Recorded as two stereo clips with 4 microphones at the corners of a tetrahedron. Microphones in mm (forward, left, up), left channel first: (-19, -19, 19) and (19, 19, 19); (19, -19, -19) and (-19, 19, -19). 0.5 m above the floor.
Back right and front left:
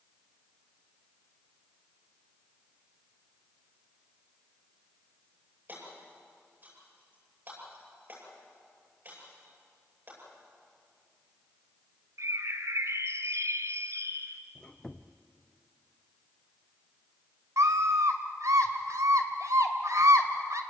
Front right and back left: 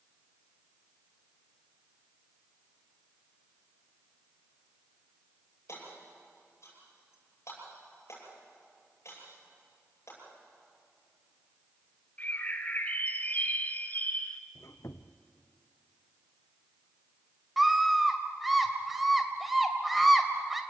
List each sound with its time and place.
5.7 s hammering: 10° right, 9.5 m
12.2 s a bird: 15° left, 1.3 m
14.6 s a squeak: 60° right, 1.1 m
17.6 s a scream: 50° left, 2.5 m